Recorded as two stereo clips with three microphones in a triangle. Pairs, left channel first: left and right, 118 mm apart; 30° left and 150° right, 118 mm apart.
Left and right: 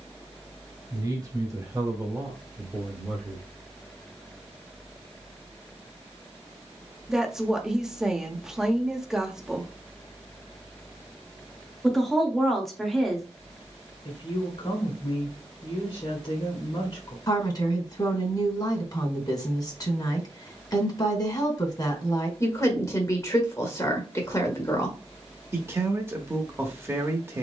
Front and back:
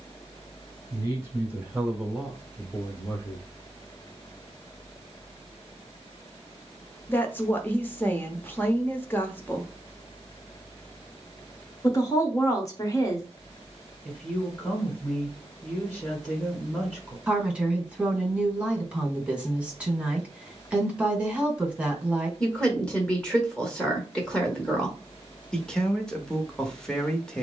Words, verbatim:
Needs me the hell of a lot, the boy muttered. That's what he's saying, plain as gospel. But the whole world's for his. If you will come with me, you shall take a much gold. Parmiter had thrown a new light upon the business tonight, and by the help of that light... You couldn't be truthful, sir, declared the girl. He carried a book of fairy tales.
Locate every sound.
0.9 s a man speaking: 110° right, 1.8 m; by 3.4 s 5° right, 1.6 m
7.1 s a woman speaking: 15° right, 0.8 m
11.8 s a woman speaking: 5° left, 1.1 m
14.1 s a woman speaking: 115° left, 1.6 m
17.3 s a woman speaking: 135° left, 1.1 m
22.4 s a woman speaking: 100° left, 1.2 m
25.5 s a man speaking: 50° right, 0.9 m